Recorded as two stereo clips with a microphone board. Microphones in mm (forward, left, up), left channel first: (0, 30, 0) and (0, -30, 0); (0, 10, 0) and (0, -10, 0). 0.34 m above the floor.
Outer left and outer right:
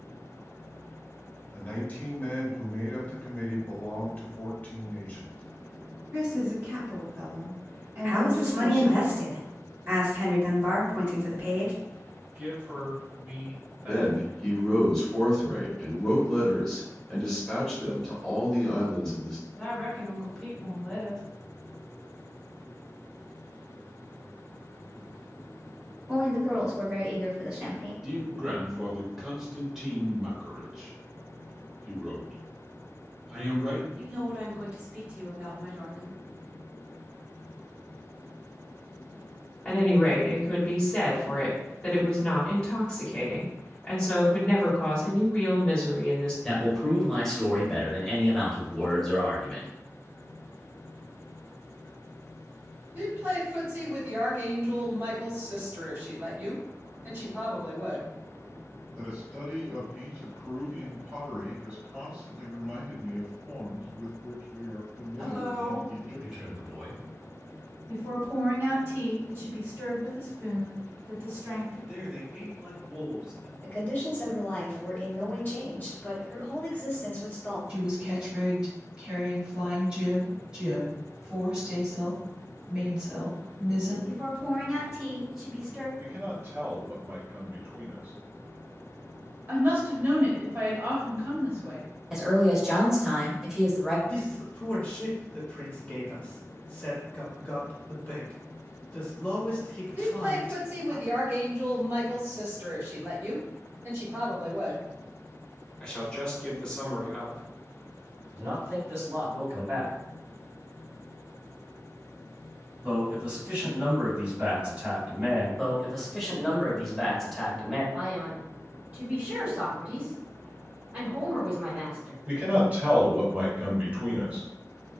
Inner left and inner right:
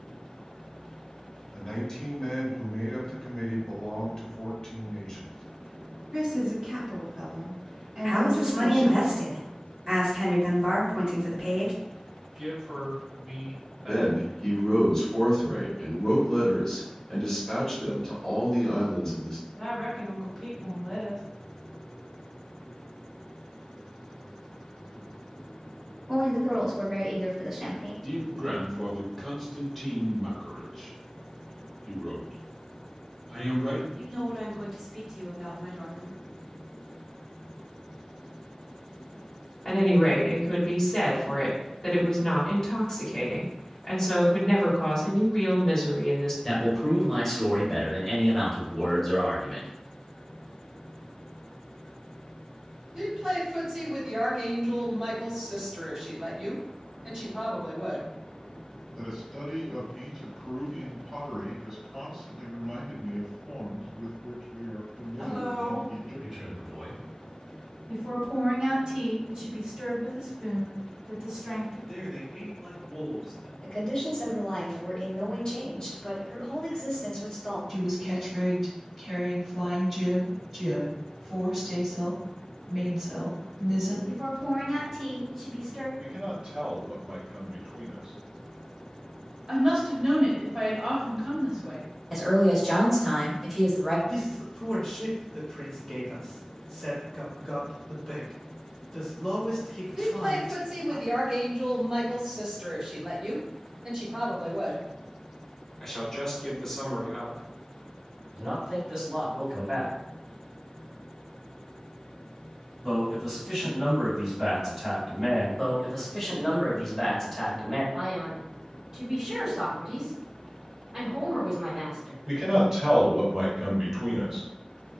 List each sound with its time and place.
1.5 s a man speaking: 30° left (ahead or behind), 0.9 m
6.1 s a woman speaking: 50° right (ahead or behind), 1.7 m
8.0 s a woman speaking: 45° right (ahead or behind), 1.8 m
12.3 s a man speaking: 25° right (ahead or behind), 1.1 m
13.9 s a man speaking: 10° left (ahead or behind), 1.0 m
19.5 s a woman speaking: 5° left (ahead or behind), 1.3 m
26.1 s a woman speaking: 25° right (ahead or behind), 1.5 m
28.0 s a man speaking: 10° right (ahead or behind), 1.0 m
33.9 s a woman speaking: 25° right (ahead or behind), 1.4 m
39.6 s a woman speaking: 5° left (ahead or behind), 1.2 m
46.4 s a man speaking: 5° left (ahead or behind), 1.1 m
52.9 s a woman speaking: 45° right (ahead or behind), 1.7 m
59.0 s a man speaking: 25° right (ahead or behind), 1.9 m
65.2 s a man speaking: 5° right (ahead or behind), 1.4 m
67.9 s a woman speaking: 50° right (ahead or behind), 1.8 m
71.9 s a man speaking: 10° right (ahead or behind), 0.8 m
73.6 s a woman speaking: 30° left (ahead or behind), 1.3 m
77.7 s a woman speaking: 20° right (ahead or behind), 1.7 m
84.0 s a woman speaking: centre (ahead or behind), 1.4 m
86.0 s a man speaking: 50° right (ahead or behind), 1.2 m
89.5 s a woman speaking: 40° right (ahead or behind), 1.1 m
92.1 s a woman speaking: 10° right (ahead or behind), 1.0 m
94.1 s a man speaking: 30° left (ahead or behind), 1.2 m
99.9 s a woman speaking: 40° right (ahead or behind), 1.1 m
105.8 s a man speaking: 15° left (ahead or behind), 0.8 m
108.3 s a man speaking: 50° right (ahead or behind), 1.9 m
112.8 s a man speaking: 25° right (ahead or behind), 1.8 m
115.6 s a man speaking: 5° left (ahead or behind), 0.9 m
117.9 s a man speaking: 25° right (ahead or behind), 1.3 m
122.3 s a man speaking: 25° right (ahead or behind), 1.0 m